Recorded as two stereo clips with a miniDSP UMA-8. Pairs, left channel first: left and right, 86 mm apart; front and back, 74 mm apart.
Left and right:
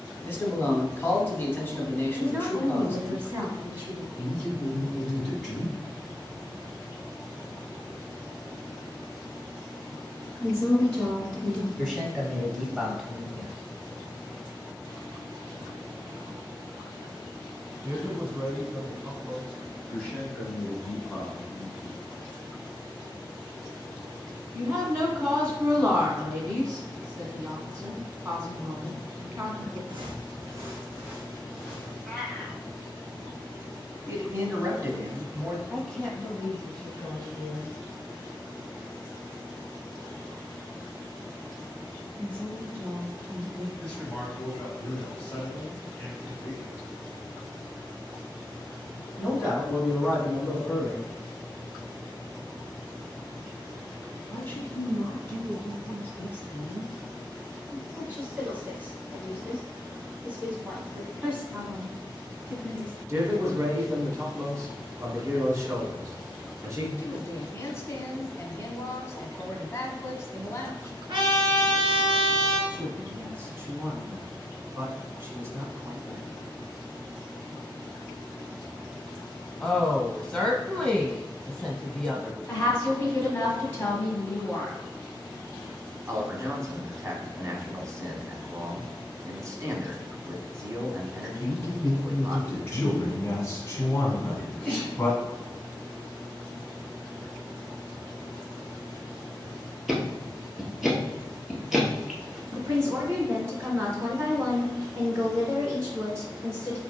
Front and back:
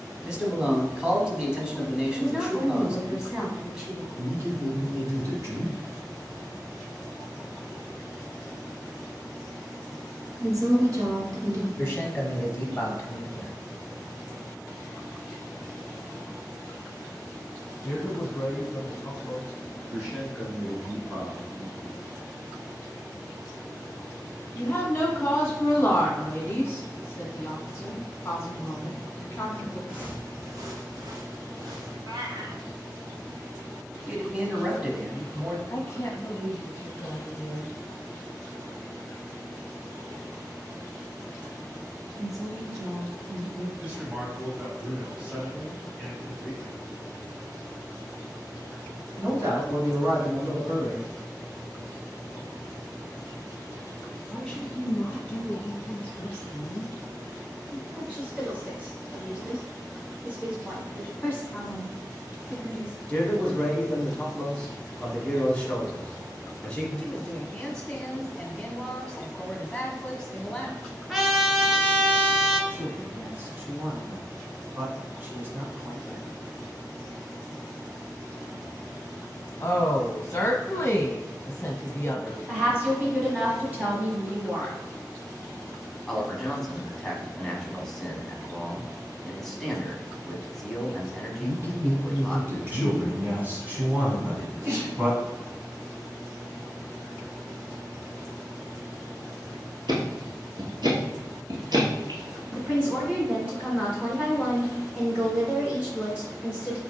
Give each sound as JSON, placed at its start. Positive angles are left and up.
{"t": 0.2, "sound": "a man speaking", "azimuth_deg": 120, "distance_m": 1.0}
{"t": 2.1, "sound": "a woman speaking", "azimuth_deg": -115, "distance_m": 1.2}
{"t": 4.2, "sound": "a man speaking", "azimuth_deg": 170, "distance_m": 1.8}
{"t": 10.4, "sound": "a woman speaking", "azimuth_deg": 170, "distance_m": 1.8}
{"t": 11.8, "sound": "a man speaking", "azimuth_deg": -25, "distance_m": 1.1}
{"t": 17.8, "sound": "a man speaking", "azimuth_deg": -45, "distance_m": 1.9}
{"t": 19.9, "sound": "a man speaking", "azimuth_deg": 140, "distance_m": 1.7}
{"t": 24.5, "sound": "a woman speaking", "azimuth_deg": -45, "distance_m": 1.4}
{"t": 29.9, "sound": "footsteps", "azimuth_deg": -105, "distance_m": 0.9}
{"t": 32.0, "sound": "a cat meowing", "azimuth_deg": 180, "distance_m": 1.2}
{"t": 34.1, "sound": "a man speaking", "azimuth_deg": -120, "distance_m": 1.1}
{"t": 35.7, "sound": "a woman speaking", "azimuth_deg": -10, "distance_m": 1.0}
{"t": 42.2, "sound": "a woman speaking", "azimuth_deg": -145, "distance_m": 1.6}
{"t": 43.8, "sound": "a man speaking", "azimuth_deg": 140, "distance_m": 1.4}
{"t": 49.2, "sound": "a man speaking", "azimuth_deg": -170, "distance_m": 1.5}
{"t": 54.3, "sound": "a woman speaking", "azimuth_deg": 60, "distance_m": 1.5}
{"t": 57.7, "sound": "a woman speaking", "azimuth_deg": -135, "distance_m": 1.1}
{"t": 61.2, "sound": "a woman speaking", "azimuth_deg": -35, "distance_m": 1.6}
{"t": 63.1, "sound": "a man speaking", "azimuth_deg": -65, "distance_m": 1.2}
{"t": 67.0, "sound": "a woman speaking", "azimuth_deg": 75, "distance_m": 1.2}
{"t": 71.1, "sound": "a trumpet", "azimuth_deg": -95, "distance_m": 1.2}
{"t": 72.7, "sound": "a man speaking", "azimuth_deg": -130, "distance_m": 1.2}
{"t": 79.6, "sound": "a woman speaking", "azimuth_deg": 5, "distance_m": 1.0}
{"t": 82.5, "sound": "a woman speaking", "azimuth_deg": 140, "distance_m": 1.5}
{"t": 86.1, "sound": "a man speaking", "azimuth_deg": -85, "distance_m": 1.2}
{"t": 91.4, "sound": "a man speaking", "azimuth_deg": 140, "distance_m": 1.6}
{"t": 92.7, "sound": "a man speaking", "azimuth_deg": 130, "distance_m": 1.5}
{"t": 94.4, "sound": "a sneeze", "azimuth_deg": 165, "distance_m": 1.6}
{"t": 99.9, "sound": "ticking", "azimuth_deg": -175, "distance_m": 1.3}
{"t": 102.5, "sound": "a woman speaking", "azimuth_deg": -120, "distance_m": 1.9}